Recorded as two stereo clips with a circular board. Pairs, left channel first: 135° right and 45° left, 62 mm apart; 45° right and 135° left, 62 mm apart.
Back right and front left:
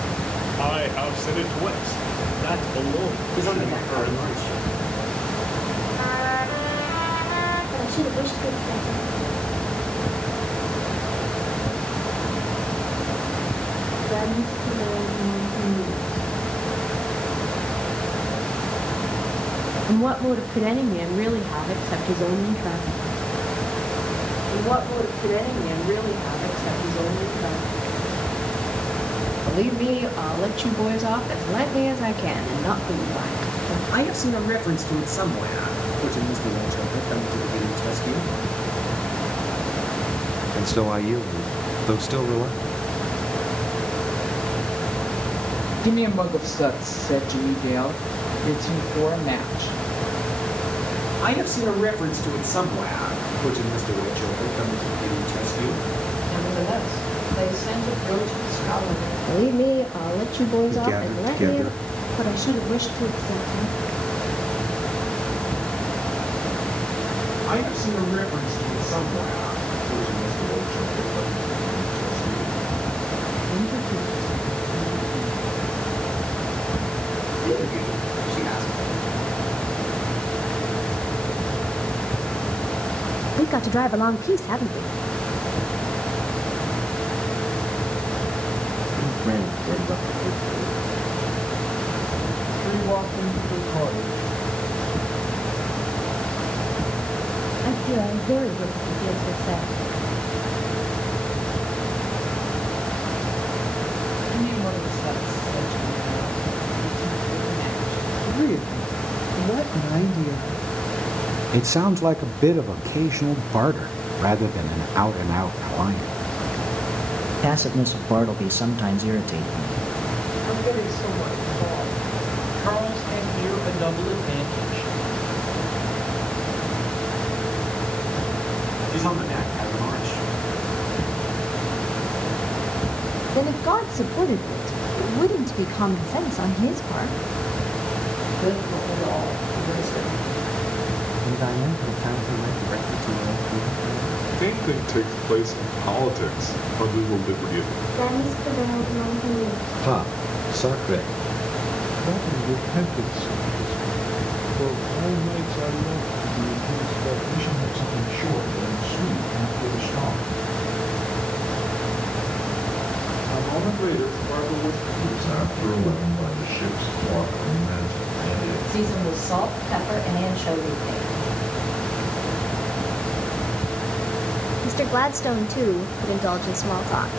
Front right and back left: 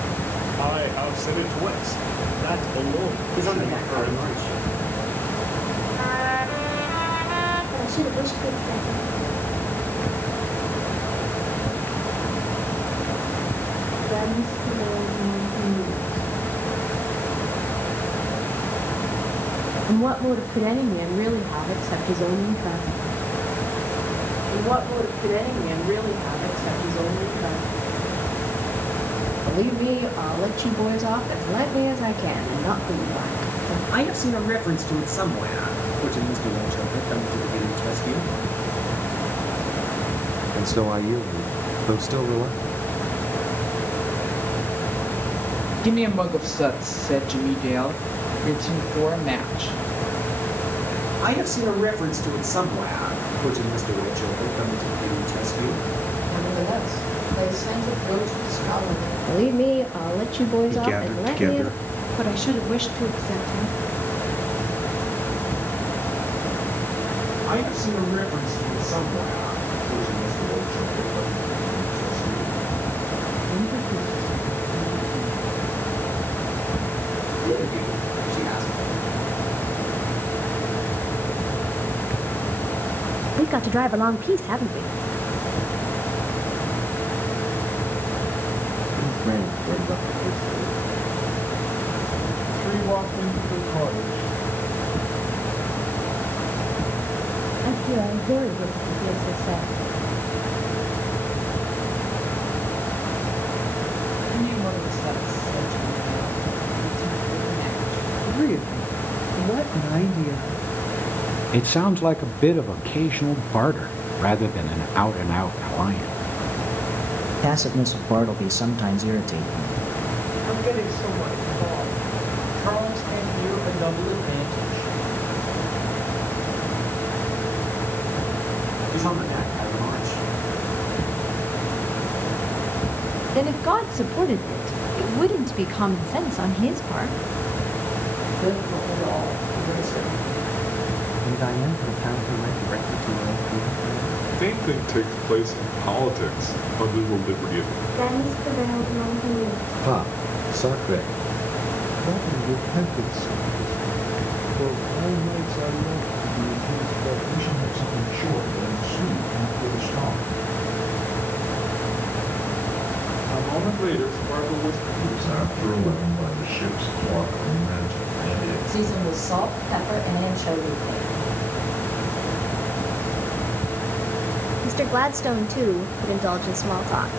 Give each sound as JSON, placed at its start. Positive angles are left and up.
{"t": 0.6, "sound": "a man speaking", "azimuth_deg": 140, "distance_m": 1.5}
{"t": 3.4, "sound": "a man speaking", "azimuth_deg": -175, "distance_m": 3.5}
{"t": 6.0, "sound": "a trumpet", "azimuth_deg": -160, "distance_m": 4.5}
{"t": 7.7, "sound": "a woman speaking", "azimuth_deg": 165, "distance_m": 4.5}
{"t": 14.1, "sound": "a woman speaking", "azimuth_deg": 150, "distance_m": 3.0}
{"t": 19.9, "sound": "a woman speaking", "azimuth_deg": 115, "distance_m": 1.4}
{"t": 24.5, "sound": "a woman speaking", "azimuth_deg": 180, "distance_m": 2.5}
{"t": 29.5, "sound": "a woman speaking", "azimuth_deg": 130, "distance_m": 1.9}
{"t": 33.9, "sound": "a man speaking", "azimuth_deg": -95, "distance_m": 2.5}
{"t": 40.5, "sound": "a man speaking", "azimuth_deg": 135, "distance_m": 0.7}
{"t": 45.8, "sound": "a woman speaking", "azimuth_deg": -145, "distance_m": 2.0}
{"t": 51.2, "sound": "a man speaking", "azimuth_deg": 165, "distance_m": 3.0}
{"t": 56.3, "sound": "a woman speaking", "azimuth_deg": 155, "distance_m": 6.5}
{"t": 59.3, "sound": "a woman speaking", "azimuth_deg": -125, "distance_m": 1.0}
{"t": 60.7, "sound": "a man speaking", "azimuth_deg": 55, "distance_m": 1.2}
{"t": 62.2, "sound": "a woman speaking", "azimuth_deg": -125, "distance_m": 2.0}
{"t": 67.5, "sound": "a man speaking", "azimuth_deg": 155, "distance_m": 5.0}
{"t": 73.5, "sound": "a woman speaking", "azimuth_deg": 135, "distance_m": 2.0}
{"t": 77.4, "sound": "a man speaking", "azimuth_deg": 150, "distance_m": 8.0}
{"t": 83.4, "sound": "a woman speaking", "azimuth_deg": -170, "distance_m": 0.7}
{"t": 89.0, "sound": "a man speaking", "azimuth_deg": 115, "distance_m": 1.3}
{"t": 92.5, "sound": "a man speaking", "azimuth_deg": -110, "distance_m": 2.0}
{"t": 97.7, "sound": "a woman speaking", "azimuth_deg": 160, "distance_m": 1.0}
{"t": 104.3, "sound": "a woman speaking", "azimuth_deg": 175, "distance_m": 6.0}
{"t": 108.3, "sound": "a woman speaking", "azimuth_deg": -100, "distance_m": 1.0}
{"t": 111.5, "sound": "a man speaking", "azimuth_deg": 15, "distance_m": 0.6}
{"t": 117.4, "sound": "a man speaking", "azimuth_deg": 100, "distance_m": 1.1}
{"t": 120.5, "sound": "a woman speaking", "azimuth_deg": -155, "distance_m": 3.5}
{"t": 122.6, "sound": "a man speaking", "azimuth_deg": 155, "distance_m": 2.0}
{"t": 128.9, "sound": "a man speaking", "azimuth_deg": 145, "distance_m": 9.0}
{"t": 133.3, "sound": "a woman speaking", "azimuth_deg": -145, "distance_m": 1.1}
{"t": 138.4, "sound": "a woman speaking", "azimuth_deg": -175, "distance_m": 5.5}
{"t": 141.2, "sound": "a man speaking", "azimuth_deg": 20, "distance_m": 1.2}
{"t": 144.4, "sound": "a man speaking", "azimuth_deg": -105, "distance_m": 1.2}
{"t": 148.0, "sound": "a woman speaking", "azimuth_deg": -170, "distance_m": 6.0}
{"t": 149.8, "sound": "a man speaking", "azimuth_deg": 145, "distance_m": 1.1}
{"t": 152.0, "sound": "a man speaking", "azimuth_deg": 120, "distance_m": 0.9}
{"t": 157.3, "sound": "a man speaking", "azimuth_deg": 150, "distance_m": 5.5}
{"t": 163.3, "sound": "a man speaking", "azimuth_deg": -135, "distance_m": 3.5}
{"t": 165.0, "sound": "a man speaking", "azimuth_deg": -175, "distance_m": 5.0}
{"t": 168.7, "sound": "a woman speaking", "azimuth_deg": 160, "distance_m": 5.5}
{"t": 174.6, "sound": "a woman speaking", "azimuth_deg": 180, "distance_m": 0.8}